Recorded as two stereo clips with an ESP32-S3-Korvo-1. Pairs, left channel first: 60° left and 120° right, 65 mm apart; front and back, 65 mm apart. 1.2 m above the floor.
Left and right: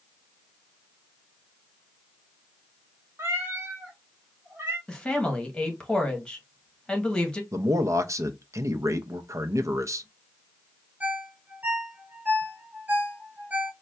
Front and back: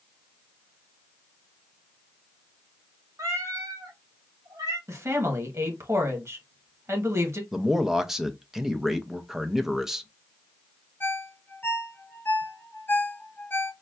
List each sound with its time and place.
3.2 s a cat meowing: 160° right, 0.9 m; by 4.8 s straight behind, 3 m
4.9 s a man speaking: 135° left, 1.3 m
7.5 s a man speaking: 100° right, 0.7 m
11.0 s a ringtone: 60° right, 0.8 m